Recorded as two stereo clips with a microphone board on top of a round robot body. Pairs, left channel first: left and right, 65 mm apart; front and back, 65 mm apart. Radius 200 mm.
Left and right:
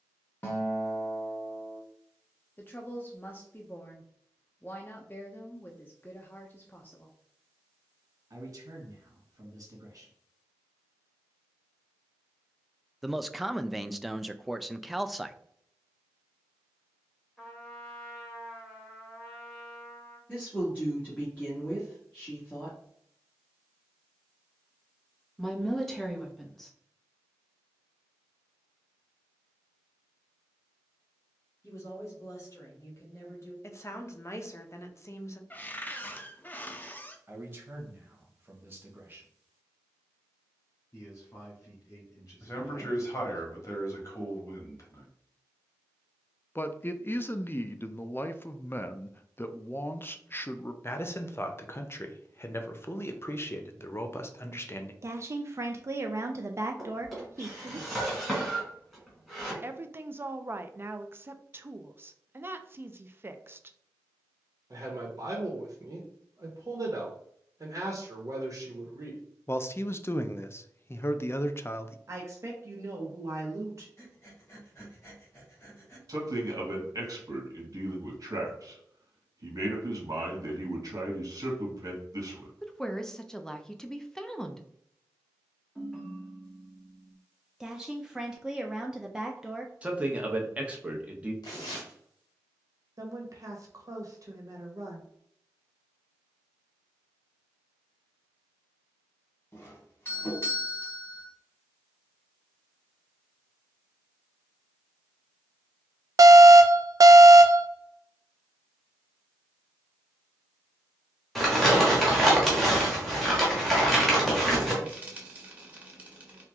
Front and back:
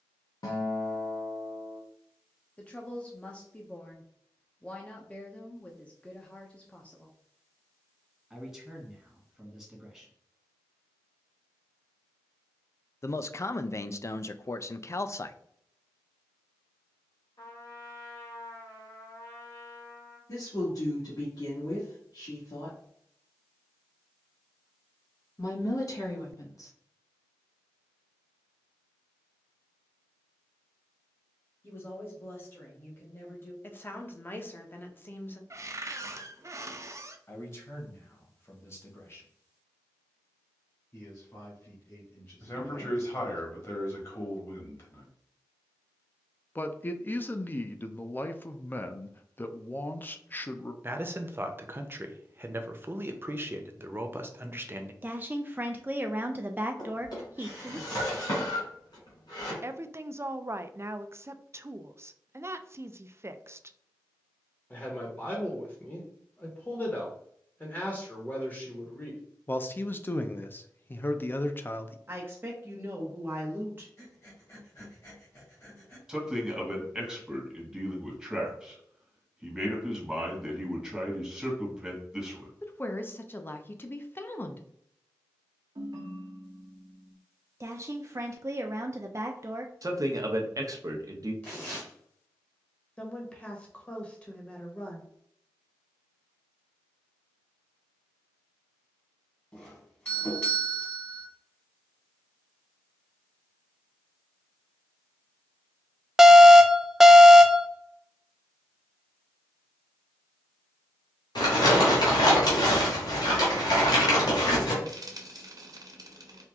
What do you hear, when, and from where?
0.4 s a guitar: 25° left, 0.6 m
2.6 s a woman speaking: 60° left, 0.8 m
8.3 s a man speaking: 95° right, 1.9 m
13.0 s a man speaking: straight ahead, 0.5 m
17.4 s a trumpet: 5° left, 2 m
20.3 s a woman speaking: 20° left, 1.9 m
25.4 s a woman speaking: 5° left, 1.2 m
31.6 s a woman speaking: 55° left, 2 m
33.6 s a woman speaking: 55° left, 0.9 m
35.5 s a cupboard door: 150° left, 0.5 m
37.3 s a man speaking: 40° right, 1.5 m
40.9 s a man speaking: 50° left, 1.9 m
42.4 s a man speaking: 45° left, 1.9 m
46.5 s a man speaking: 45° left, 0.6 m
50.8 s a man speaking: 130° left, 0.7 m
55.0 s a woman speaking: 125° right, 0.6 m
56.8 s a drawer: straight ahead, 2 m
59.6 s a woman speaking: 140° right, 0.5 m
64.7 s a man speaking: 65° right, 1.2 m
69.5 s a man speaking: 50° left, 0.6 m
72.1 s a woman speaking: 125° right, 0.9 m
74.0 s breathing: 45° left, 2 m
76.1 s a man speaking: 100° right, 1.9 m
82.6 s a woman speaking: 15° left, 0.7 m
85.8 s a ringtone: straight behind, 0.5 m
87.6 s a woman speaking: 170° right, 0.6 m
89.8 s a man speaking: 160° right, 0.7 m
91.4 s tearing paper: 70° left, 0.9 m
93.0 s a woman speaking: 70° right, 1.4 m
99.5 s a doorbell: 65° left, 2.0 m
106.2 s an alarm: 95° right, 0.7 m
111.3 s crumpling: straight ahead, 1.3 m
114.9 s frying: 160° right, 1.1 m